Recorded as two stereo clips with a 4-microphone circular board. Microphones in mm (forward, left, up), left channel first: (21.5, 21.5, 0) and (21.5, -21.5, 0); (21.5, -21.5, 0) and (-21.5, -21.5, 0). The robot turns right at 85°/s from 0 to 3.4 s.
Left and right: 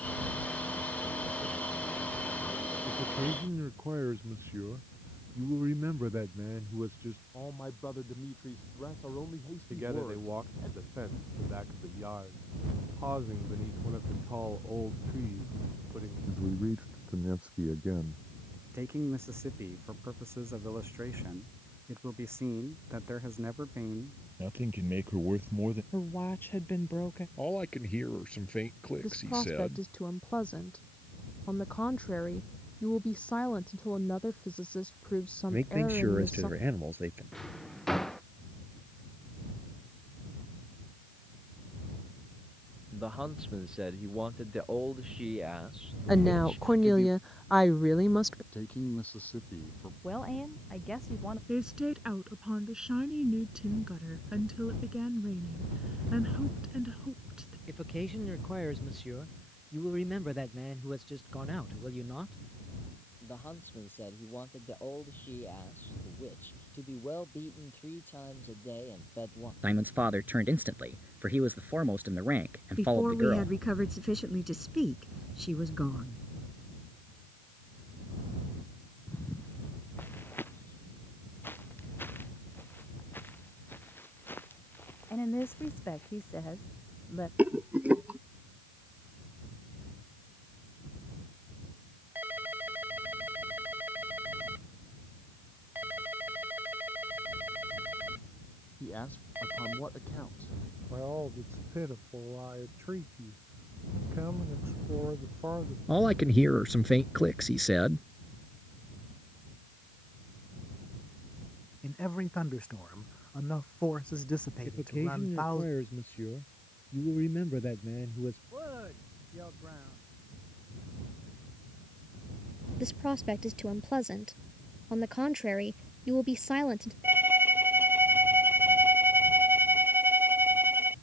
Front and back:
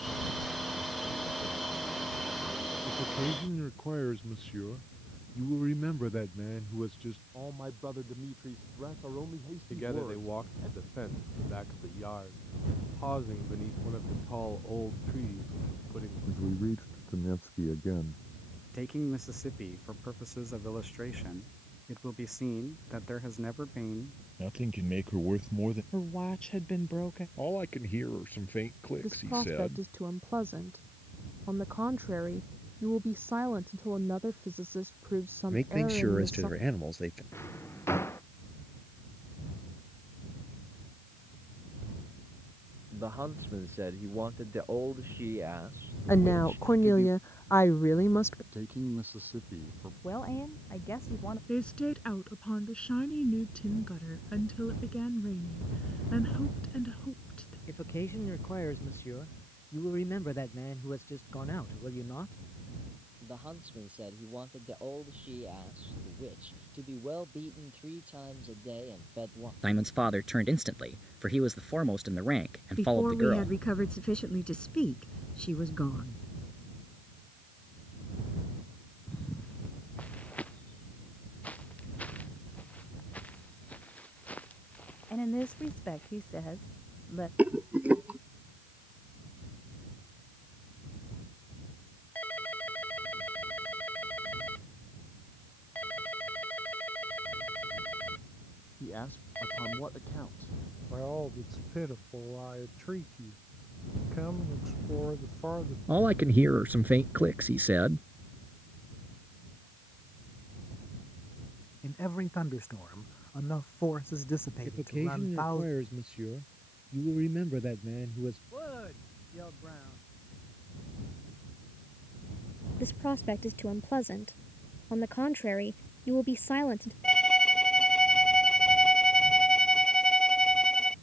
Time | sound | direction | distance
2.9 | a man speaking | 125° right | ?
7.3 | a man speaking | 135° left | ?
9.7 | a man speaking | 55° right | ?
16.3 | a man speaking | 30° right | ?
18.7 | a man speaking | 95° right | ?
24.4 | a man speaking | 110° right | ?
25.9 | a woman speaking | 70° left | ?
27.4 | a man speaking | 35° left | ?
29.0 | a woman speaking | 150° left | ?
35.5 | a man speaking | 90° right | ?
37.3 | a drawer | 10° left | ?
42.9 | a man speaking | 165° right | ?
46.1 | a woman speaking | straight ahead | ?
48.5 | a man speaking | 140° left | ?
50.0 | a woman speaking | 5° left | ?
51.5 | a woman speaking | 35° right | ?
57.7 | a man speaking | straight ahead | ?
63.2 | a man speaking | 125° left | ?
69.6 | a man speaking | 100° right | ?
72.8 | a woman speaking | 15° right | ?
79.1 | footsteps | 60° left | ?
85.1 | a woman speaking | 65° left | ?
87.4 | a rattle | 130° right | ?
92.2 | a ringtone | 45° right | ?
98.8 | a man speaking | 45° left | ?
100.9 | a man speaking | 95° right | ?
105.9 | a man speaking | straight behind | ?
111.8 | a man speaking | 30° left | ?
114.7 | a man speaking | 115° left | ?
118.5 | a man speaking | 65° right | ?
122.8 | a woman speaking | 20° right | ?
127.0 | a violin | 70° right | ?